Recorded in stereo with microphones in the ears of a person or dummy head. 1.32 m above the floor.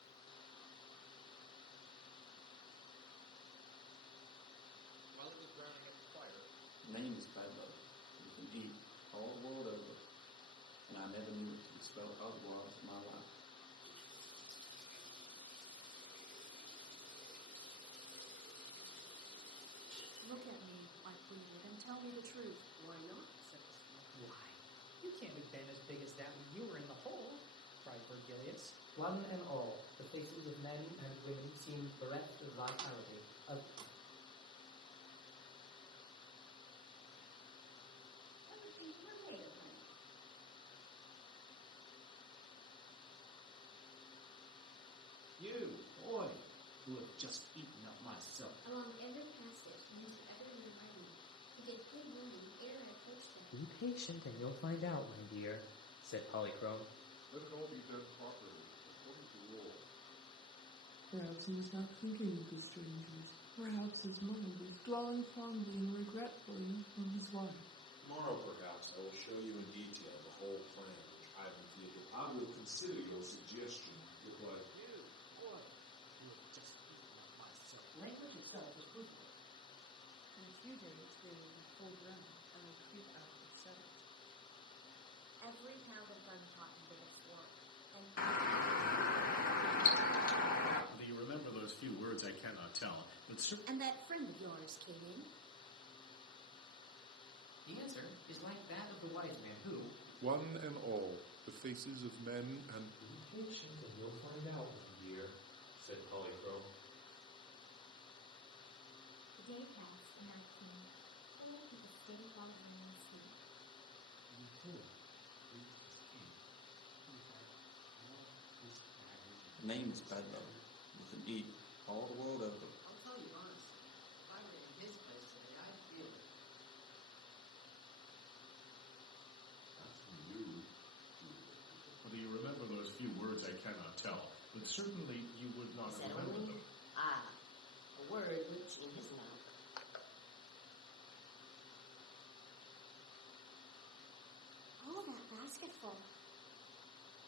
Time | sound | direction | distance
5.1 | a man speaking | 45° right (ahead or behind) | 0.7 m
6.8 | a man speaking | 25° left (ahead or behind) | 1.6 m
13.8 | a running tap | 10° left (ahead or behind) | 4.5 m
20.2 | a woman speaking | 55° right (ahead or behind) | 0.9 m
22.8 | a woman speaking | centre (ahead or behind) | 1.0 m
24.1 | a man speaking | centre (ahead or behind) | 1.3 m
29.0 | a man speaking | 35° left (ahead or behind) | 1.7 m
32.7 | a cupboard door | 25° right (ahead or behind) | 0.9 m
38.5 | a woman speaking | 15° left (ahead or behind) | 4 m
45.4 | a man speaking | centre (ahead or behind) | 2.5 m
48.6 | a woman speaking | 85° left | 3 m
53.5 | a man speaking | 55° left (ahead or behind) | 0.6 m
57.3 | a man speaking | 25° left (ahead or behind) | 2.0 m
61.1 | a woman speaking | 15° left (ahead or behind) | 1.0 m
68.0 | a man speaking | 40° left (ahead or behind) | 4 m
72.1 | a man speaking | 45° left (ahead or behind) | 2.5 m
74.7 | a man speaking | 70° right (ahead or behind) | 0.7 m
77.9 | a man speaking | 10° left (ahead or behind) | 3.5 m
80.4 | a woman speaking | 15° left (ahead or behind) | 1.1 m
85.4 | a woman speaking | 10° right (ahead or behind) | 1.3 m
88.2 | a doorbell | 45° left (ahead or behind) | 0.9 m
90.9 | a man speaking | 80° left | 1.1 m
93.7 | a woman speaking | 45° right (ahead or behind) | 0.8 m
97.7 | a man speaking | 75° left (ahead or behind) | 1.8 m
100.2 | a man speaking | 45° right (ahead or behind) | 0.6 m
103.0 | a man speaking | 65° left (ahead or behind) | 2 m
109.4 | a woman speaking | 70° left (ahead or behind) | 1.7 m
114.3 | a man speaking | centre (ahead or behind) | 2.5 m
119.6 | a man speaking | 35° left (ahead or behind) | 0.9 m
122.8 | a man speaking | 65° left (ahead or behind) | 4 m
129.8 | a man speaking | 20° left (ahead or behind) | 2 m
132.0 | a man speaking | 35° left (ahead or behind) | 1.3 m
135.9 | a woman speaking | 40° left (ahead or behind) | 1.2 m
139.5 | crushing | 70° left (ahead or behind) | 0.6 m
144.8 | a woman speaking | 15° right (ahead or behind) | 1.0 m